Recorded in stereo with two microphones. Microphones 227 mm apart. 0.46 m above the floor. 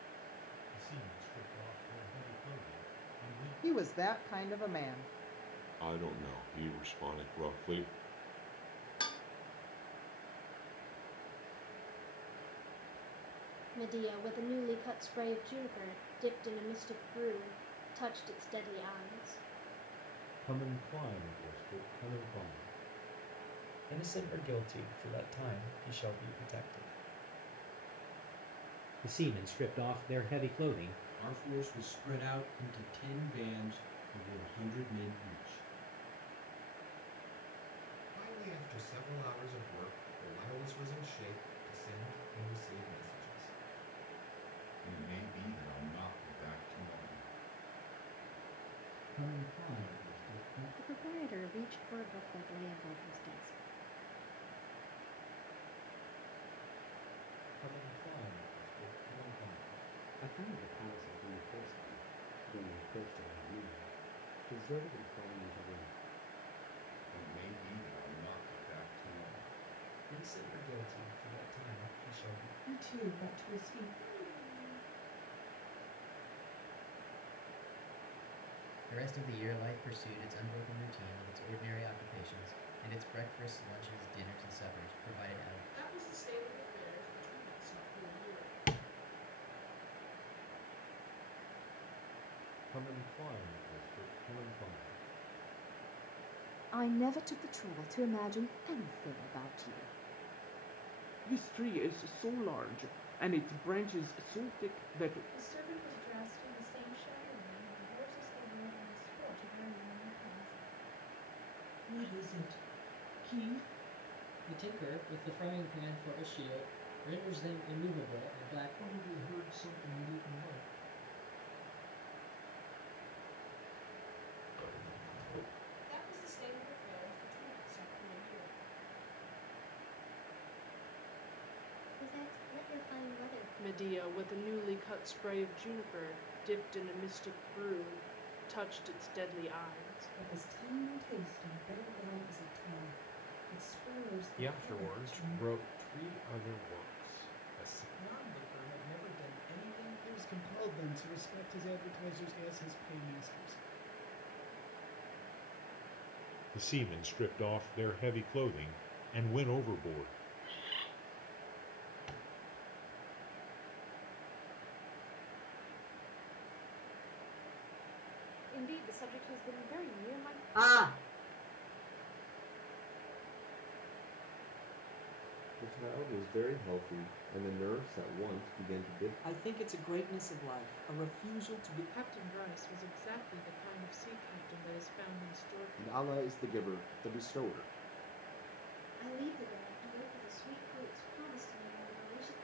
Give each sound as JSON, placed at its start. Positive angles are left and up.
{"t": 0.7, "sound": "a man speaking", "side_deg": -30, "distance_m": 1.9}
{"t": 3.6, "sound": "a woman speaking", "side_deg": 15, "distance_m": 0.8}
{"t": 5.8, "sound": "a man speaking", "side_deg": -25, "distance_m": 1.1}
{"t": 9.0, "sound": "dishes clattering", "side_deg": 20, "distance_m": 0.5}
{"t": 13.8, "sound": "a woman speaking", "side_deg": -20, "distance_m": 1.4}
{"t": 20.4, "sound": "a man speaking", "side_deg": 30, "distance_m": 1.9}
{"t": 23.9, "sound": "a man speaking", "side_deg": 40, "distance_m": 1.9}
{"t": 29.0, "sound": "a man speaking", "side_deg": -40, "distance_m": 0.9}
{"t": 31.2, "sound": "a man speaking", "side_deg": -65, "distance_m": 3.0}
{"t": 38.1, "sound": "a man speaking", "side_deg": -50, "distance_m": 6.0}
{"t": 44.8, "sound": "a man speaking", "side_deg": 55, "distance_m": 3.0}
{"t": 49.1, "sound": "a man speaking", "side_deg": -65, "distance_m": 5.0}
{"t": 50.8, "sound": "a woman speaking", "side_deg": 5, "distance_m": 0.7}
{"t": 57.6, "sound": "a man speaking", "side_deg": 50, "distance_m": 2.0}
{"t": 60.2, "sound": "a man speaking", "side_deg": 30, "distance_m": 1.1}
{"t": 67.1, "sound": "a man speaking", "side_deg": 55, "distance_m": 2.0}
{"t": 70.1, "sound": "a man speaking", "side_deg": -55, "distance_m": 5.5}
{"t": 72.7, "sound": "a woman speaking", "side_deg": 35, "distance_m": 3.5}
{"t": 74.0, "sound": "a child speaking", "side_deg": -55, "distance_m": 5.0}
{"t": 78.9, "sound": "a man speaking", "side_deg": 50, "distance_m": 2.5}
{"t": 85.7, "sound": "a woman speaking", "side_deg": -60, "distance_m": 5.0}
{"t": 88.7, "sound": "tapping", "side_deg": 35, "distance_m": 0.6}
{"t": 92.7, "sound": "a man speaking", "side_deg": 20, "distance_m": 2.0}
{"t": 96.7, "sound": "a woman speaking", "side_deg": 15, "distance_m": 0.7}
{"t": 101.3, "sound": "a woman speaking", "side_deg": 5, "distance_m": 0.8}
{"t": 105.3, "sound": "a woman speaking", "side_deg": -60, "distance_m": 2.5}
{"t": 111.9, "sound": "a woman speaking", "side_deg": -65, "distance_m": 3.0}
{"t": 114.5, "sound": "a man speaking", "side_deg": -50, "distance_m": 3.0}
{"t": 118.8, "sound": "a man speaking", "side_deg": 5, "distance_m": 3.0}
{"t": 124.6, "sound": "breathing", "side_deg": -70, "distance_m": 4.0}
{"t": 125.9, "sound": "a woman speaking", "side_deg": -35, "distance_m": 1.9}
{"t": 132.0, "sound": "a woman speaking", "side_deg": 45, "distance_m": 2.5}
{"t": 133.6, "sound": "a woman speaking", "side_deg": 0, "distance_m": 1.3}
{"t": 140.2, "sound": "a woman speaking", "side_deg": -45, "distance_m": 2.0}
{"t": 144.4, "sound": "a man speaking", "side_deg": 10, "distance_m": 1.3}
{"t": 148.0, "sound": "a woman speaking", "side_deg": 60, "distance_m": 2.5}
{"t": 150.0, "sound": "a man speaking", "side_deg": 50, "distance_m": 1.5}
{"t": 156.5, "sound": "a man speaking", "side_deg": 30, "distance_m": 1.0}
{"t": 160.4, "sound": "a bird", "side_deg": -65, "distance_m": 1.6}
{"t": 162.1, "sound": "tapping", "side_deg": -5, "distance_m": 1.2}
{"t": 168.5, "sound": "a woman speaking", "side_deg": 10, "distance_m": 1.3}
{"t": 170.6, "sound": "a scream", "side_deg": -10, "distance_m": 0.9}
{"t": 175.6, "sound": "a man speaking", "side_deg": -35, "distance_m": 1.4}
{"t": 179.2, "sound": "a man speaking", "side_deg": 25, "distance_m": 1.4}
{"t": 181.9, "sound": "a woman speaking", "side_deg": 45, "distance_m": 1.3}
{"t": 185.8, "sound": "a man speaking", "side_deg": 15, "distance_m": 1.0}
{"t": 189.0, "sound": "a woman speaking", "side_deg": -55, "distance_m": 5.5}